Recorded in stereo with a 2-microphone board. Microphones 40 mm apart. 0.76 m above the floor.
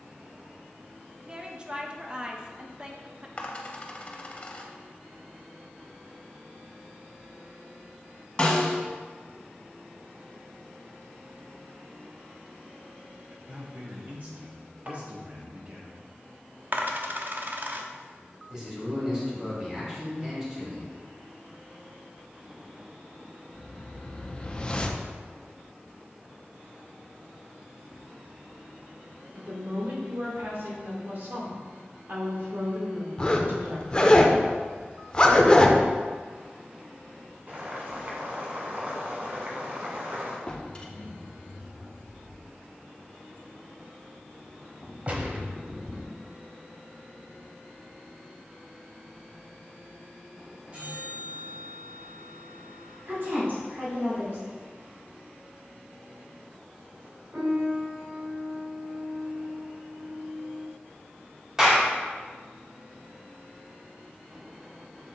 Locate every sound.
1.2 s a woman speaking: 25° right (ahead or behind), 0.8 m
3.4 s a dropped coin: 30° left (ahead or behind), 0.8 m
8.4 s a snare drum: 20° left (ahead or behind), 1.1 m
13.3 s a man speaking: 45° right (ahead or behind), 0.9 m
14.9 s tapping: 40° right (ahead or behind), 1.1 m
16.7 s a dropped coin: 55° right (ahead or behind), 0.5 m
18.5 s a man speaking: 15° right (ahead or behind), 2.5 m
23.5 s a whoosh: 25° left (ahead or behind), 0.6 m
29.4 s a woman speaking: 65° right (ahead or behind), 2.5 m
33.2 s a zipper: 20° left (ahead or behind), 0.6 m
37.5 s boiling: 45° right (ahead or behind), 1.4 m
40.5 s a drawer: 20° left (ahead or behind), 0.8 m
45.1 s a gunshot: 35° right (ahead or behind), 0.9 m
50.7 s a bell: 35° right (ahead or behind), 2 m
53.1 s a woman speaking: 55° right (ahead or behind), 2 m
57.3 s a piano: 55° right (ahead or behind), 2 m
61.6 s a clap: 15° right (ahead or behind), 1.8 m